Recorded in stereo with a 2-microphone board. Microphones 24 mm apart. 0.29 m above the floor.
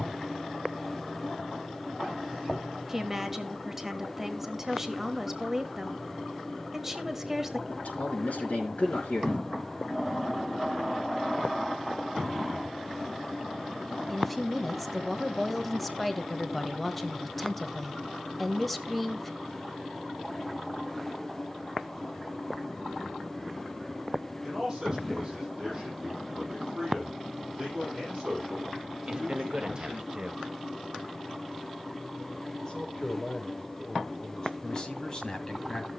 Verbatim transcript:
She imagined and pretended things until she almost believed them, and she would scarcely... I was hoping Mister Damon could not hear them. In a few minutes, the water boiled in spite of everybody watching it attentively, and Miss Green... In all such cases, there should be complete freedom, legal and social. It's been a good attempt, too. South Carolina, the receivers snapped and cracked.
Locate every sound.
2.9 s a woman speaking: 15° right (ahead or behind), 1.4 m
7.7 s a man speaking: 60° left (ahead or behind), 4.5 m
14.1 s a woman speaking: 5° left (ahead or behind), 1.3 m
24.4 s a man speaking: 10° right (ahead or behind), 9.5 m
29.1 s a man speaking: 35° right (ahead or behind), 1.3 m
32.6 s a man speaking: 30° left (ahead or behind), 4 m
34.6 s a man speaking: 35° left (ahead or behind), 2.5 m